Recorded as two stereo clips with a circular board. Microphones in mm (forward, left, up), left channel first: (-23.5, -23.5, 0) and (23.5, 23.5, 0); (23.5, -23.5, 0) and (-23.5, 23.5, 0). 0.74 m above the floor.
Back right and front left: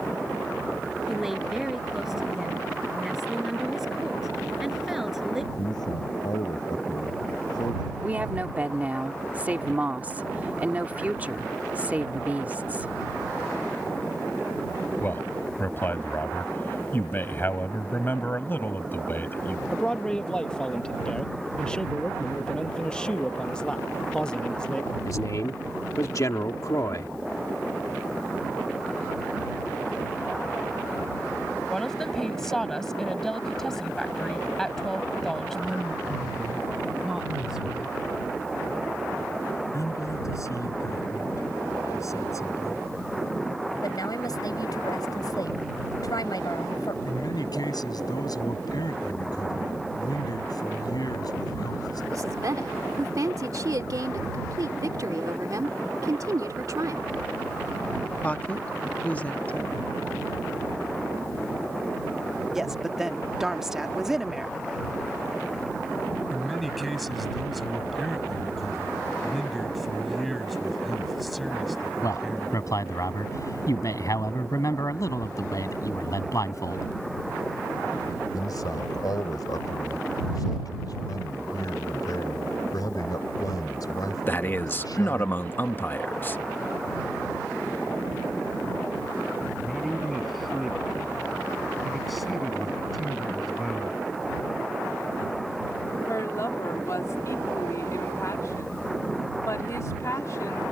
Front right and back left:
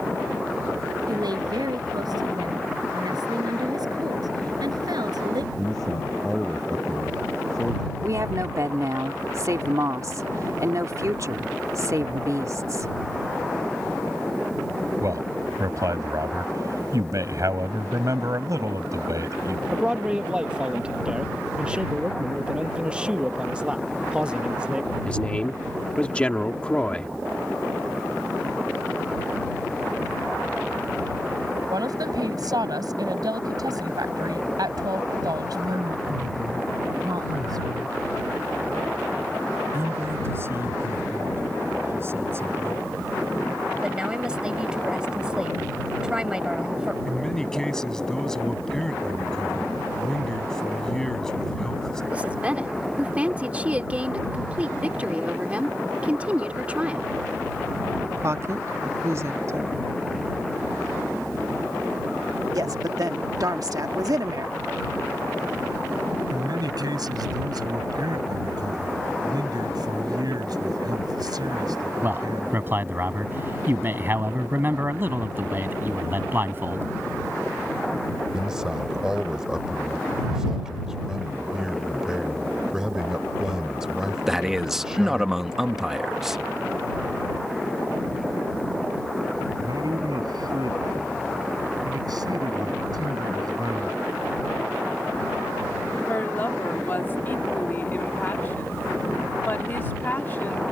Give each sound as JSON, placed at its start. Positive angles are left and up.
{"t": 1.1, "sound": "a woman speaking", "azimuth_deg": 130}
{"t": 5.5, "sound": "a man speaking", "azimuth_deg": -130}
{"t": 8.0, "sound": "a woman speaking", "azimuth_deg": 110}
{"t": 15.0, "sound": "a man speaking", "azimuth_deg": 170}
{"t": 19.7, "sound": "a man speaking", "azimuth_deg": 175}
{"t": 25.1, "sound": "a man speaking", "azimuth_deg": -115}
{"t": 31.7, "sound": "a woman speaking", "azimuth_deg": 140}
{"t": 35.5, "sound": "a woman speaking", "azimuth_deg": 125}
{"t": 39.7, "sound": "a man speaking", "azimuth_deg": -170}
{"t": 43.8, "sound": "a woman speaking", "azimuth_deg": -150}
{"t": 47.0, "sound": "a man speaking", "azimuth_deg": -125}
{"t": 52.1, "sound": "a woman speaking", "azimuth_deg": 70}
{"t": 58.0, "sound": "a woman speaking", "azimuth_deg": 165}
{"t": 62.5, "sound": "a woman speaking", "azimuth_deg": 130}
{"t": 66.3, "sound": "a man speaking", "azimuth_deg": 135}
{"t": 72.0, "sound": "a man speaking", "azimuth_deg": -170}
{"t": 78.3, "sound": "a man speaking", "azimuth_deg": -145}
{"t": 84.3, "sound": "a man speaking", "azimuth_deg": -145}
{"t": 89.6, "sound": "a man speaking", "azimuth_deg": 135}
{"t": 96.1, "sound": "a woman speaking", "azimuth_deg": -100}